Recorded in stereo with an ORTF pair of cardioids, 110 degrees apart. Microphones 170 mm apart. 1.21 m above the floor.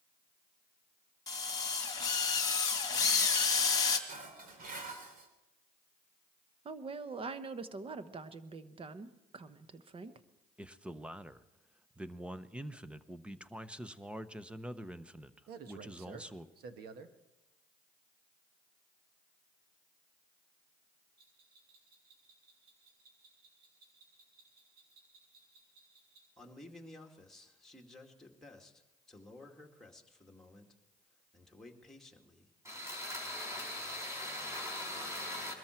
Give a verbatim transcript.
Oh, well, I noticed a lot of dodging being done, commented Frank. If the latter, then one infinite will be twice as large as another infinite, that is which right, is sir, also... said the other. On leaving the office, she judged it best to lower her crest for the moment and to wait patiently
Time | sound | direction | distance
1.3 | a drill | 25° left | 2 m
4.1 | dishes clattering | 60° right | 3 m
6.7 | a woman speaking | 35° right | 1.0 m
10.6 | a man speaking | 5° right | 0.7 m
15.5 | a man speaking | 70° right | 1.3 m
21.2 | a bell | 70° right | 7 m
26.4 | a man speaking | 5° left | 2 m
32.6 | sawing | 15° right | 4.5 m